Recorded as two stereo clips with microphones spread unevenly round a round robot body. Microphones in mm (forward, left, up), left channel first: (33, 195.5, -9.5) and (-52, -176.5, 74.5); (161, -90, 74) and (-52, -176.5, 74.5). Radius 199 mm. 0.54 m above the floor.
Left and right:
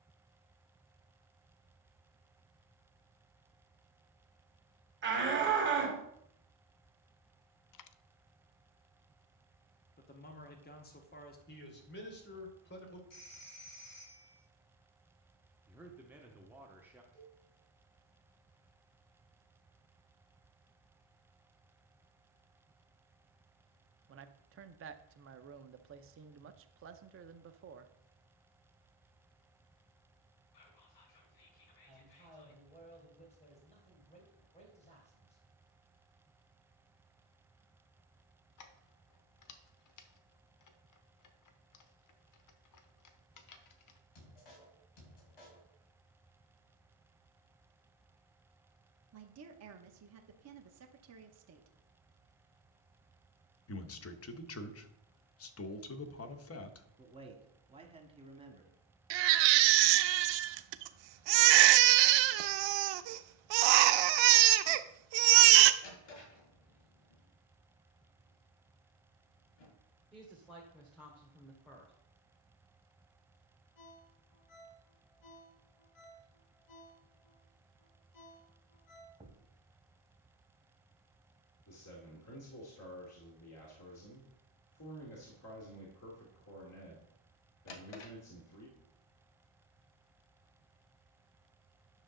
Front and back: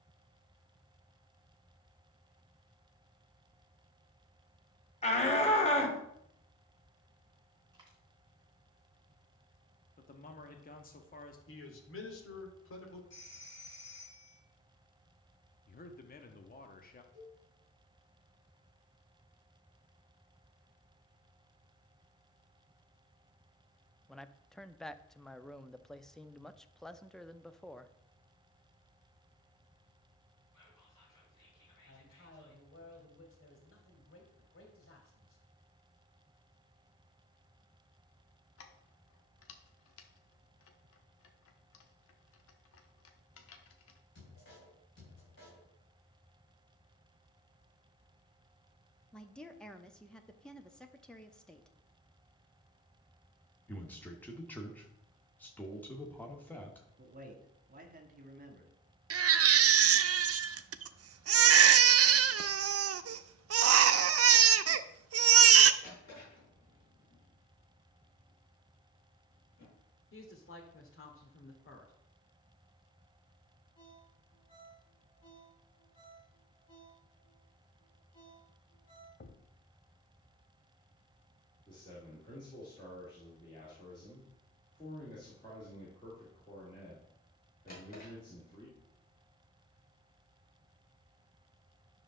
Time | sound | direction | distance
5.0 | a shout | 35° right | 2.5 m
7.7 | a dropped coin | 125° left | 0.5 m
10.0 | a man speaking | 45° left | 1.1 m
11.5 | a man speaking | 25° left | 2 m
13.1 | a phone ringing | 75° left | 3.5 m
15.7 | a man speaking | 5° right | 1.0 m
17.1 | a cowbell | 100° left | 3.5 m
24.1 | a man speaking | 65° right | 0.6 m
30.5 | whispering | 100° left | 4.5 m
31.9 | a man speaking | 10° left | 2.5 m
38.6 | keys jangling | 45° left | 0.9 m
44.1 | a man speaking | 75° left | 3 m
49.1 | a woman speaking | 60° right | 1.0 m
53.7 | a man speaking | 105° left | 1.0 m
57.0 | a man speaking | 175° left | 1.4 m
59.1 | a baby crying | 130° right | 0.6 m
65.8 | a drawer | 80° left | 5.5 m
70.1 | a woman speaking | 5° right | 1.6 m
73.8 | a ringtone | 90° left | 5.5 m
79.2 | a thud | 30° right | 0.9 m
81.7 | a man speaking | 90° left | 1.9 m
87.7 | a drawer | 85° left | 1.3 m